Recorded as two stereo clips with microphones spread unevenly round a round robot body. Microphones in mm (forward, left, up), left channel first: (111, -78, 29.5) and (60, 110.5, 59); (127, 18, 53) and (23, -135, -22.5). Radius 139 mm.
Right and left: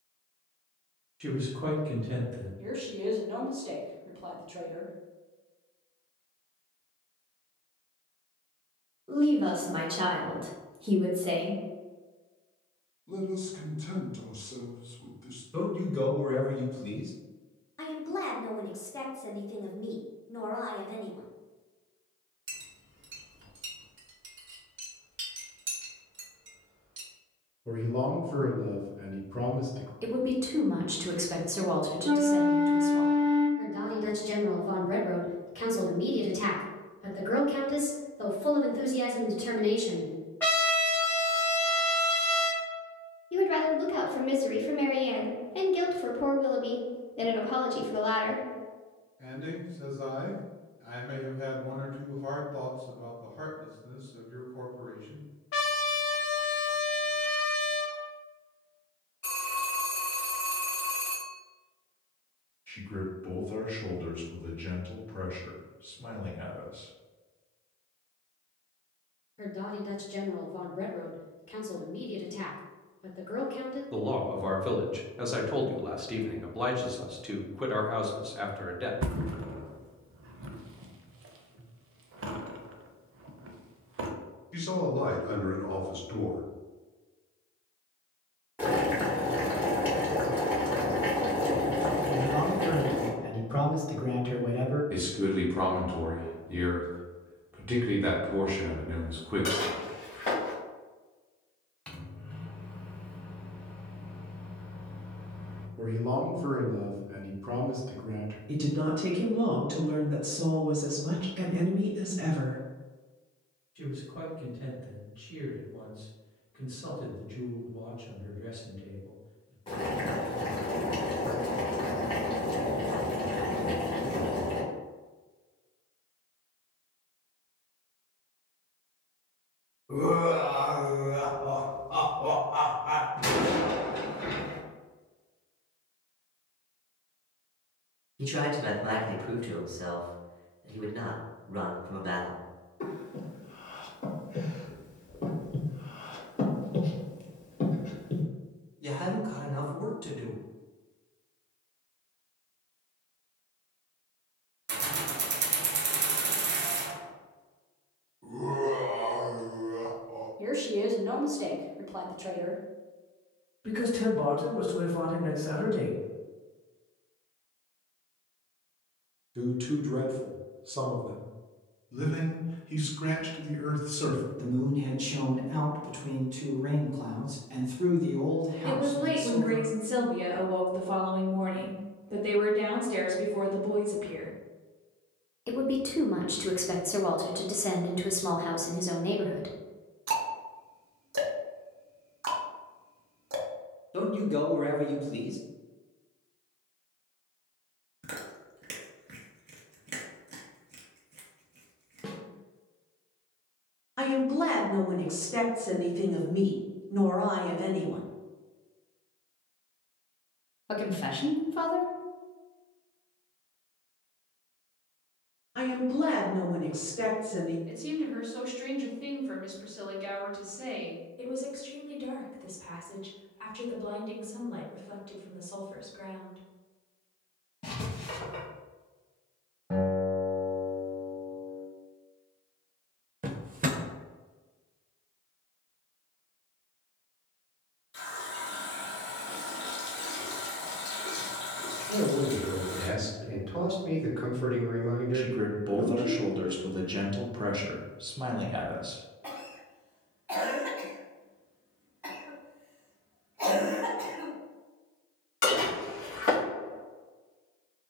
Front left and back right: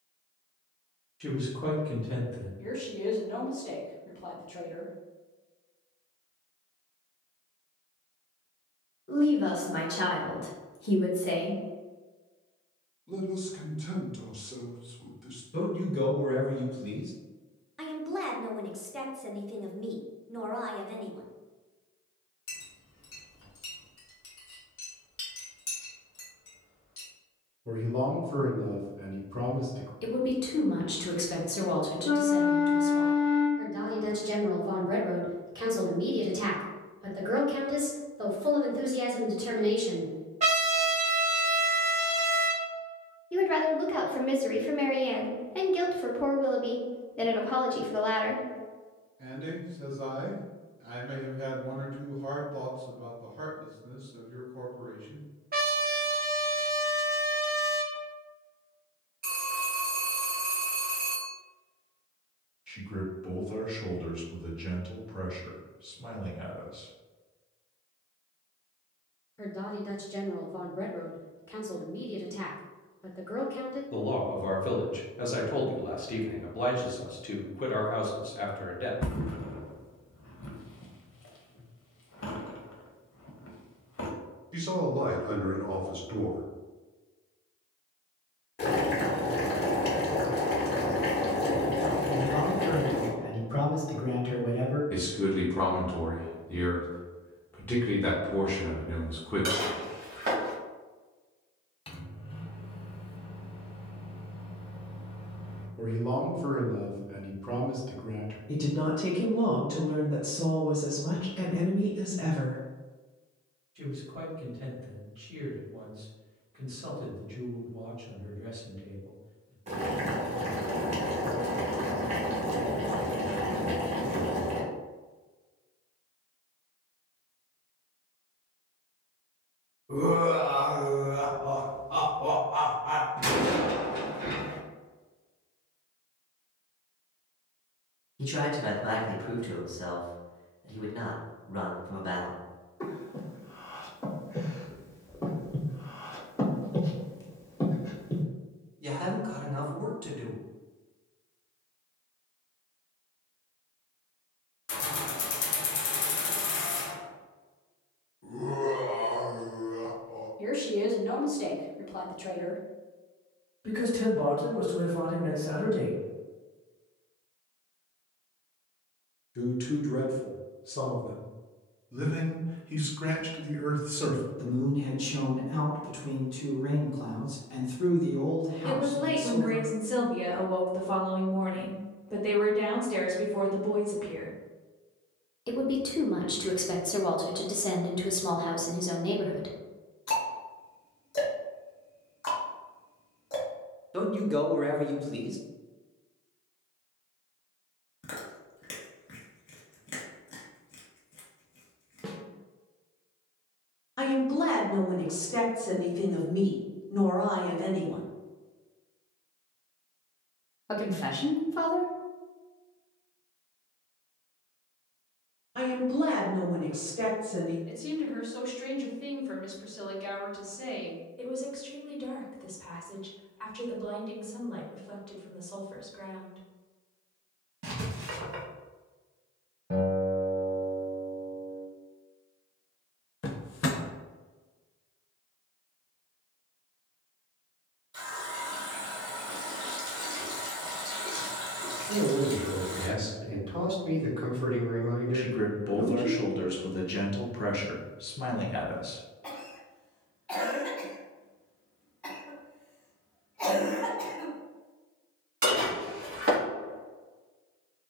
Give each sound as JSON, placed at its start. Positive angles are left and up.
{"t": 1.2, "sound": "a man speaking", "azimuth_deg": -150, "distance_m": 1.0}
{"t": 2.6, "sound": "a woman speaking", "azimuth_deg": 95, "distance_m": 0.9}
{"t": 9.1, "sound": "a woman speaking", "azimuth_deg": 50, "distance_m": 1.1}
{"t": 13.1, "sound": "a man speaking", "azimuth_deg": -100, "distance_m": 1.3}
{"t": 15.5, "sound": "a man speaking", "azimuth_deg": 10, "distance_m": 1.9}
{"t": 17.8, "sound": "a woman speaking", "azimuth_deg": -95, "distance_m": 0.8}
{"t": 22.5, "sound": "a clink", "azimuth_deg": 90, "distance_m": 1.3}
{"t": 27.6, "sound": "a man speaking", "azimuth_deg": -145, "distance_m": 1.7}
{"t": 30.0, "sound": "a woman speaking", "azimuth_deg": 25, "distance_m": 1.0}
{"t": 32.0, "sound": "a flute", "azimuth_deg": 135, "distance_m": 1.0}
{"t": 33.6, "sound": "a woman speaking", "azimuth_deg": -100, "distance_m": 1.9}
{"t": 40.4, "sound": "a trumpet", "azimuth_deg": -150, "distance_m": 0.9}
{"t": 43.3, "sound": "a woman speaking", "azimuth_deg": -55, "distance_m": 1.0}
{"t": 49.2, "sound": "a man speaking", "azimuth_deg": -150, "distance_m": 1.9}
{"t": 55.5, "sound": "a trumpet", "azimuth_deg": -90, "distance_m": 0.7}
{"t": 59.2, "sound": "a phone ringing", "azimuth_deg": -150, "distance_m": 1.6}
{"t": 62.7, "sound": "a man speaking", "azimuth_deg": -120, "distance_m": 1.5}
{"t": 69.4, "sound": "a woman speaking", "azimuth_deg": -30, "distance_m": 1.1}
{"t": 73.9, "sound": "a man speaking", "azimuth_deg": 5, "distance_m": 0.9}
{"t": 79.0, "sound": "a thud", "azimuth_deg": 90, "distance_m": 0.5}
{"t": 84.5, "sound": "a man speaking", "azimuth_deg": -80, "distance_m": 1.4}
{"t": 88.6, "sound": "boiling", "azimuth_deg": 20, "distance_m": 1.5}
{"t": 92.1, "sound": "a man speaking", "azimuth_deg": -10, "distance_m": 1.6}
{"t": 94.9, "sound": "a man speaking", "azimuth_deg": -165, "distance_m": 0.7}
{"t": 99.5, "sound": "dishes clattering", "azimuth_deg": -130, "distance_m": 1.6}
{"t": 101.9, "sound": "a microwave", "azimuth_deg": -20, "distance_m": 0.7}
{"t": 105.8, "sound": "a man speaking", "azimuth_deg": 180, "distance_m": 0.9}
{"t": 108.5, "sound": "a woman speaking", "azimuth_deg": 145, "distance_m": 1.1}
{"t": 113.8, "sound": "a man speaking", "azimuth_deg": -110, "distance_m": 1.8}
{"t": 119.7, "sound": "boiling", "azimuth_deg": -130, "distance_m": 1.0}
{"t": 129.9, "sound": "laughter", "azimuth_deg": -145, "distance_m": 1.9}
{"t": 133.2, "sound": "a door slam", "azimuth_deg": -145, "distance_m": 1.9}
{"t": 138.2, "sound": "a man speaking", "azimuth_deg": 135, "distance_m": 1.3}
{"t": 142.8, "sound": "breathing", "azimuth_deg": -30, "distance_m": 0.9}
{"t": 148.8, "sound": "a man speaking", "azimuth_deg": -105, "distance_m": 1.9}
{"t": 154.7, "sound": "keys jangling", "azimuth_deg": 90, "distance_m": 0.6}
{"t": 158.2, "sound": "laughter", "azimuth_deg": 60, "distance_m": 1.2}
{"t": 160.4, "sound": "a woman speaking", "azimuth_deg": 35, "distance_m": 0.8}
{"t": 163.6, "sound": "a man speaking", "azimuth_deg": -155, "distance_m": 1.9}
{"t": 169.3, "sound": "a man speaking", "azimuth_deg": 60, "distance_m": 0.9}
{"t": 171.9, "sound": "a man speaking", "azimuth_deg": -80, "distance_m": 1.2}
{"t": 174.4, "sound": "a man speaking", "azimuth_deg": 65, "distance_m": 1.3}
{"t": 178.6, "sound": "a woman speaking", "azimuth_deg": 170, "distance_m": 1.0}
{"t": 185.5, "sound": "a woman speaking", "azimuth_deg": -35, "distance_m": 0.7}
{"t": 190.1, "sound": "ticking", "azimuth_deg": 110, "distance_m": 0.7}
{"t": 193.9, "sound": "a man speaking", "azimuth_deg": -60, "distance_m": 1.0}
{"t": 198.0, "sound": "chewing", "azimuth_deg": 70, "distance_m": 0.8}
{"t": 202.0, "sound": "a snare drum", "azimuth_deg": -145, "distance_m": 0.5}
{"t": 204.0, "sound": "a woman speaking", "azimuth_deg": -45, "distance_m": 1.1}
{"t": 210.7, "sound": "a woman speaking", "azimuth_deg": -40, "distance_m": 0.9}
{"t": 215.6, "sound": "a woman speaking", "azimuth_deg": -90, "distance_m": 1.7}
{"t": 217.7, "sound": "a woman speaking", "azimuth_deg": -155, "distance_m": 1.2}
{"t": 221.2, "sound": "a woman speaking", "azimuth_deg": -65, "distance_m": 1.6}
{"t": 227.6, "sound": "writing", "azimuth_deg": -145, "distance_m": 0.7}
{"t": 229.7, "sound": "a guitar", "azimuth_deg": -175, "distance_m": 1.1}
{"t": 233.2, "sound": "a drawer", "azimuth_deg": 50, "distance_m": 0.6}
{"t": 237.9, "sound": "a running tap", "azimuth_deg": -65, "distance_m": 1.2}
{"t": 241.9, "sound": "a man speaking", "azimuth_deg": -160, "distance_m": 1.1}
{"t": 245.1, "sound": "a man speaking", "azimuth_deg": 45, "distance_m": 0.8}
{"t": 249.2, "sound": "a cough", "azimuth_deg": -170, "distance_m": 1.1}
{"t": 255.4, "sound": "dishes clattering", "azimuth_deg": -120, "distance_m": 1.9}